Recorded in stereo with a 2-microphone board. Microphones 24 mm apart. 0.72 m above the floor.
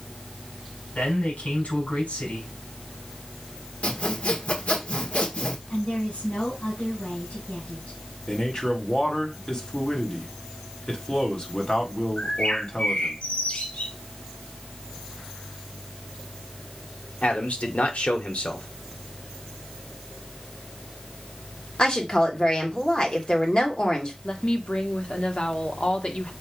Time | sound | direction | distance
0.9 | a man speaking | 75° left (ahead or behind) | 4.5 m
3.8 | sawing | 65° left (ahead or behind) | 1.8 m
5.7 | a woman speaking | 70° left (ahead or behind) | 3 m
8.3 | a man speaking | 30° left (ahead or behind) | 2 m
12.2 | a bird | 65° left (ahead or behind) | 3 m
17.2 | a man speaking | 70° left (ahead or behind) | 1.9 m
21.8 | a woman speaking | 35° left (ahead or behind) | 2.0 m
24.2 | a woman speaking | 45° left (ahead or behind) | 1.4 m